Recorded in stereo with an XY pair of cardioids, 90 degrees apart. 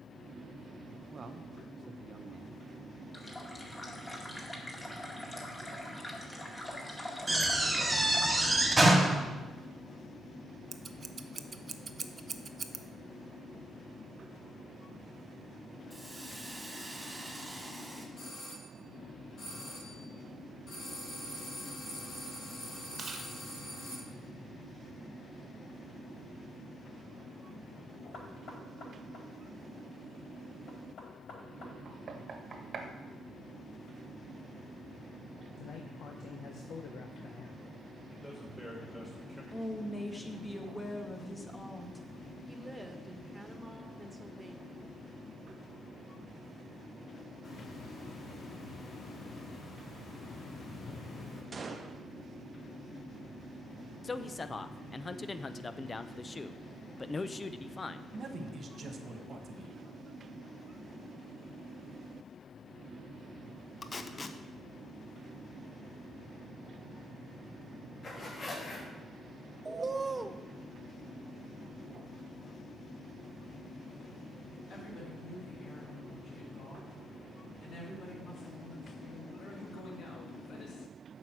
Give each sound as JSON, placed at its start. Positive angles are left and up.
{"t": 1.1, "sound": "a man speaking", "azimuth_deg": -45, "distance_m": 1.0}
{"t": 3.1, "sound": "a running tap", "azimuth_deg": 20, "distance_m": 1.9}
{"t": 7.3, "sound": "a door slam", "azimuth_deg": -20, "distance_m": 1.8}
{"t": 10.7, "sound": "scissors", "azimuth_deg": -40, "distance_m": 0.7}
{"t": 15.9, "sound": "a hiss", "azimuth_deg": -15, "distance_m": 1.8}
{"t": 18.2, "sound": "a doorbell", "azimuth_deg": 65, "distance_m": 5.0}
{"t": 23.0, "sound": "chewing", "azimuth_deg": -50, "distance_m": 1.2}
{"t": 28.1, "sound": "knocking", "azimuth_deg": 70, "distance_m": 5.0}
{"t": 31.9, "sound": "knocking", "azimuth_deg": -55, "distance_m": 1.2}
{"t": 35.6, "sound": "a man speaking", "azimuth_deg": 70, "distance_m": 0.9}
{"t": 38.1, "sound": "a man speaking", "azimuth_deg": 5, "distance_m": 2.5}
{"t": 39.5, "sound": "a woman speaking", "azimuth_deg": 15, "distance_m": 1.9}
{"t": 42.5, "sound": "a woman speaking", "azimuth_deg": -20, "distance_m": 1.5}
{"t": 47.4, "sound": "a hiss", "azimuth_deg": 60, "distance_m": 3.5}
{"t": 51.5, "sound": "a gunshot", "azimuth_deg": -45, "distance_m": 0.9}
{"t": 54.0, "sound": "a man speaking", "azimuth_deg": 30, "distance_m": 0.7}
{"t": 58.1, "sound": "a man speaking", "azimuth_deg": -50, "distance_m": 1.4}
{"t": 63.8, "sound": "tape being pulled", "azimuth_deg": 35, "distance_m": 0.8}
{"t": 68.0, "sound": "a zipper", "azimuth_deg": 40, "distance_m": 2.5}
{"t": 69.7, "sound": "a bird", "azimuth_deg": -30, "distance_m": 0.7}
{"t": 74.7, "sound": "a woman speaking", "azimuth_deg": 65, "distance_m": 5.0}
{"t": 79.4, "sound": "a man speaking", "azimuth_deg": 65, "distance_m": 2.0}